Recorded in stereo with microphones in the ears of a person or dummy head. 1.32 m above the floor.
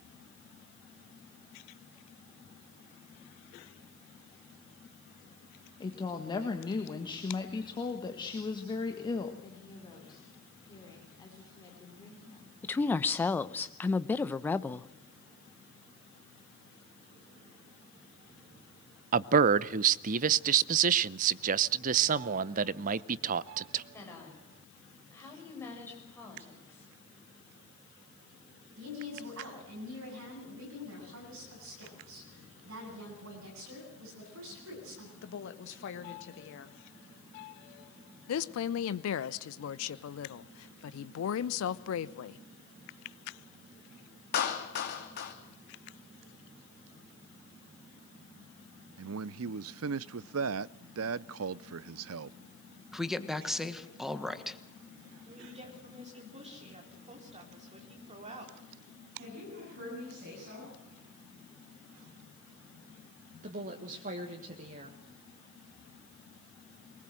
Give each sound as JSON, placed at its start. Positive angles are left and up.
{"t": 5.8, "sound": "a woman speaking", "side_deg": 20, "distance_m": 1.5}
{"t": 9.4, "sound": "a woman speaking", "side_deg": 20, "distance_m": 4.5}
{"t": 12.6, "sound": "a woman speaking", "side_deg": 10, "distance_m": 0.7}
{"t": 19.1, "sound": "a man speaking", "side_deg": -45, "distance_m": 0.6}
{"t": 23.9, "sound": "a woman speaking", "side_deg": 10, "distance_m": 6.5}
{"t": 28.8, "sound": "a woman speaking", "side_deg": -70, "distance_m": 9.0}
{"t": 35.2, "sound": "a woman speaking", "side_deg": 60, "distance_m": 1.6}
{"t": 38.3, "sound": "a woman speaking", "side_deg": 75, "distance_m": 0.9}
{"t": 44.3, "sound": "a clap", "side_deg": 55, "distance_m": 2.5}
{"t": 49.0, "sound": "a man speaking", "side_deg": -75, "distance_m": 0.5}
{"t": 52.9, "sound": "a woman speaking", "side_deg": 0, "distance_m": 1.5}
{"t": 55.3, "sound": "a woman speaking", "side_deg": -35, "distance_m": 4.0}
{"t": 59.2, "sound": "a woman speaking", "side_deg": -50, "distance_m": 9.5}
{"t": 63.4, "sound": "a woman speaking", "side_deg": -45, "distance_m": 1.7}